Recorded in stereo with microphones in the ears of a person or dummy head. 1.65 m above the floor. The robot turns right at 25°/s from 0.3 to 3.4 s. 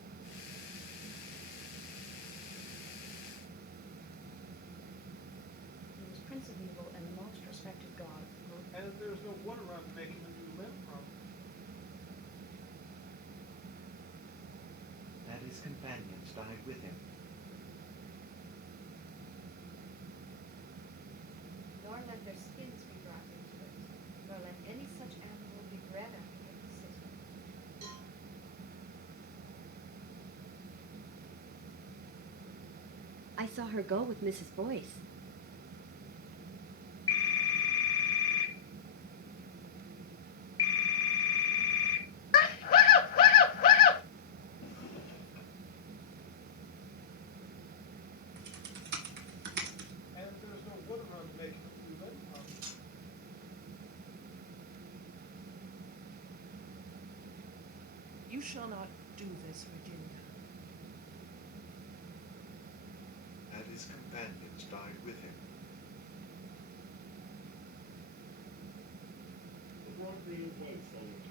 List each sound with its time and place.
6.0 s a woman speaking: 5° left (ahead or behind), 2.5 m
8.7 s a man speaking: 5° left (ahead or behind), 4 m
15.3 s a man speaking: 20° right (ahead or behind), 1.7 m
21.8 s a woman speaking: 30° right (ahead or behind), 3 m
27.8 s a cowbell: 40° right (ahead or behind), 3.5 m
33.4 s a woman speaking: 55° right (ahead or behind), 0.6 m
37.1 s a phone ringing: 25° left (ahead or behind), 3 m
42.3 s a scream: 50° left (ahead or behind), 1.5 m
44.6 s a drawer: 55° left (ahead or behind), 5.5 m
48.4 s typing on a keyboard: 55° right (ahead or behind), 2.5 m
50.1 s a man speaking: 25° left (ahead or behind), 5 m
52.3 s cutlery clinking: 70° right (ahead or behind), 5 m
58.3 s a woman speaking: 40° right (ahead or behind), 0.7 m
63.5 s a man speaking: 40° left (ahead or behind), 3.5 m
69.8 s a man speaking: 70° right (ahead or behind), 6 m